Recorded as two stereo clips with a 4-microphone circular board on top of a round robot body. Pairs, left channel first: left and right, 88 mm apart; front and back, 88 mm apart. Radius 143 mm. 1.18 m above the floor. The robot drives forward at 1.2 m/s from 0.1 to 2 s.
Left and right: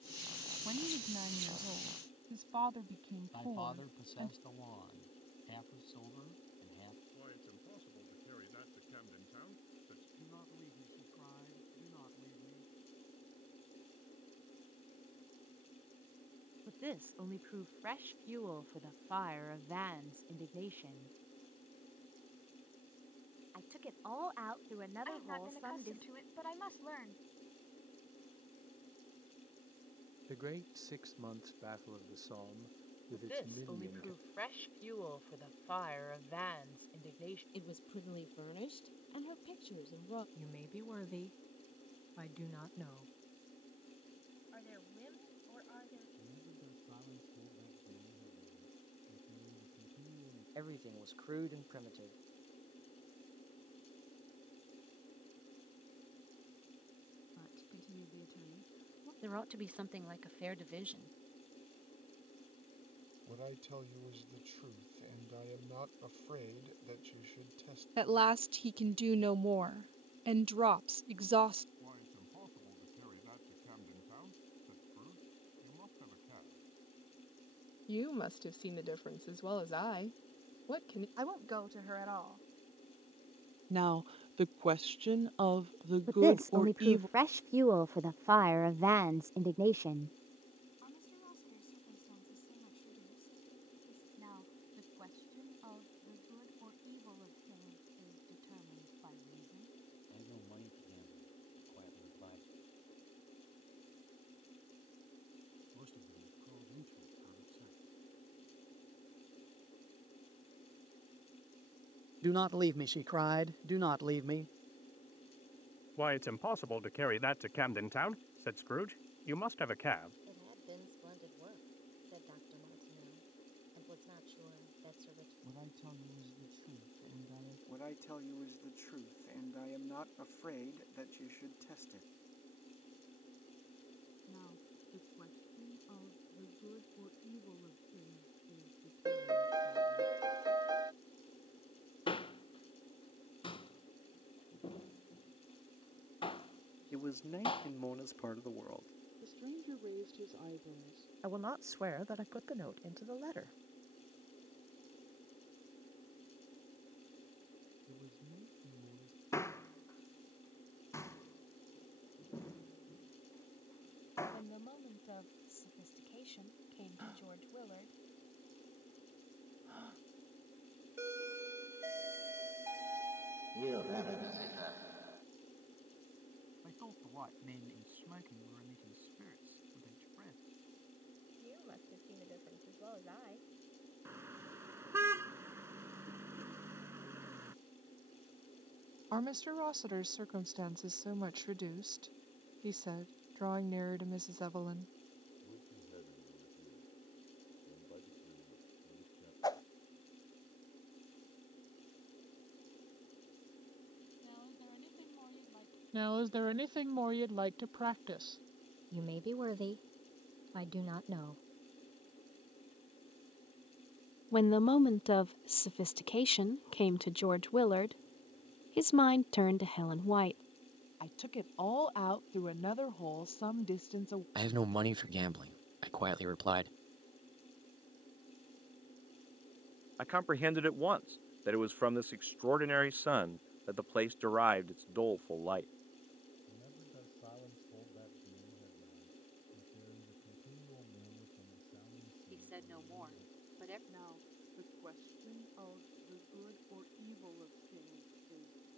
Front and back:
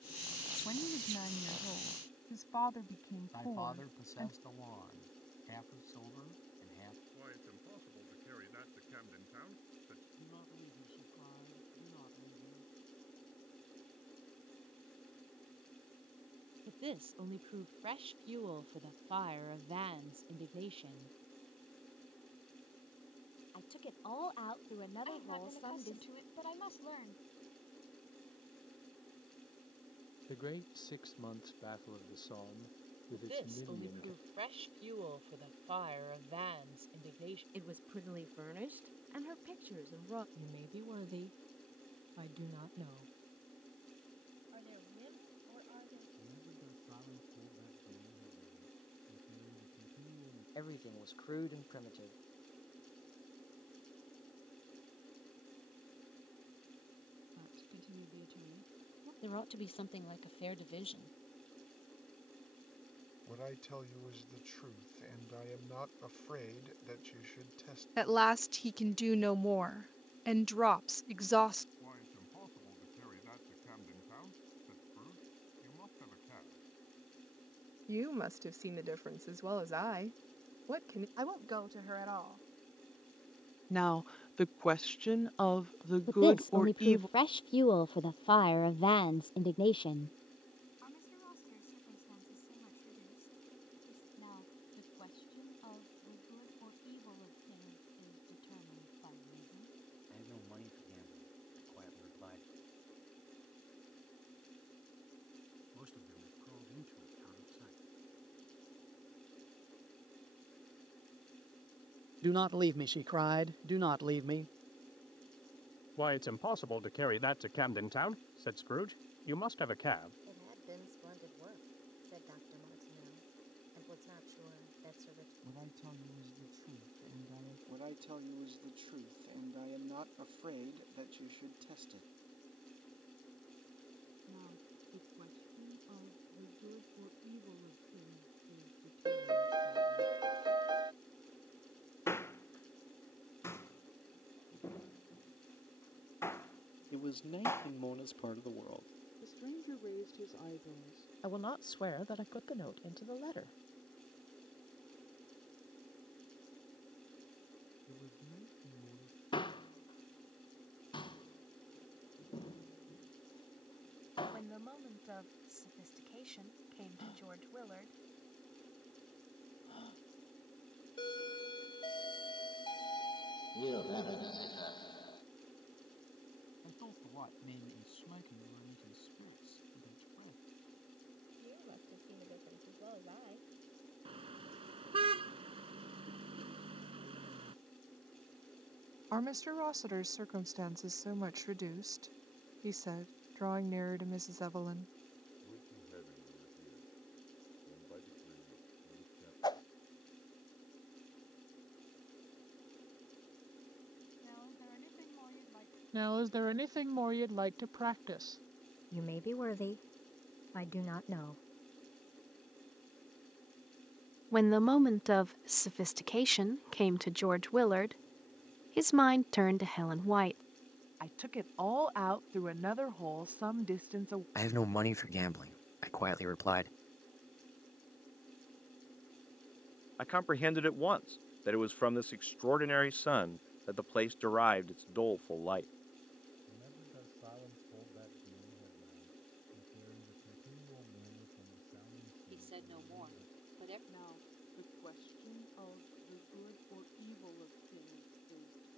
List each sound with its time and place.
0.7 s a woman speaking: 45° right; by 4.3 s 55° right
3.3 s a man speaking: 60° left
7.1 s a man speaking: 115° left
10.2 s a man speaking: 30° left
16.7 s a woman speaking: 160° right
23.5 s a woman speaking: 20° right
25.1 s a woman speaking: 15° left
30.3 s a man speaking: 40° right
33.1 s a woman speaking: 165° left
37.5 s a woman speaking: 110° left
40.4 s a woman speaking: 170° left
44.5 s a woman speaking: 165° left
46.2 s a man speaking: 120° right
50.5 s a man speaking: 45° right
57.4 s a woman speaking: 145° left
59.2 s a woman speaking: 15° right
63.3 s a man speaking: 80° right
68.0 s a woman speaking: 90° right
71.8 s a man speaking: 60° right
77.9 s a woman speaking: 125° left
81.2 s a woman speaking: 135° right
83.7 s a woman speaking: 80° right
86.1 s a woman speaking: 30° right
90.8 s a woman speaking: 65° left
94.2 s a woman speaking: 35° right
100.1 s a man speaking: 85° left
105.7 s a man speaking: 100° right
112.2 s a man speaking: 135° right
116.0 s a man speaking: 30° left
120.3 s a woman speaking: 125° right
125.4 s a man speaking: 130° right
127.7 s a man speaking: 155° left
134.3 s a woman speaking: 145° left
139.1 s a piano: 140° right
142.1 s a man speaking: 65° left
146.9 s a man speaking: 25° left
149.2 s a woman speaking: 50° right
151.2 s a woman speaking: 35° right
157.9 s a man speaking: 65° right
159.3 s a man speaking: 30° left
164.3 s a woman speaking: 95° left
167.0 s a gasp: 20° right
171.0 s a doorbell: 30° right
176.6 s a man speaking: 20° right
181.4 s a woman speaking: 160° right
184.1 s a car horn: 155° right
189.1 s a woman speaking: 130° right
195.4 s a man speaking: 70° left
199.4 s a whoosh: 45° left
204.2 s a woman speaking: 60° left
205.9 s a woman speaking: 130° right
208.9 s a woman speaking: 60° right
214.3 s a woman speaking: 90° left
221.0 s a woman speaking: 105° left
224.3 s a man speaking: 55° right
230.0 s a man speaking: 50° right
236.5 s a man speaking: 125° left
242.3 s a woman speaking: 165° right
243.9 s a woman speaking: 40° right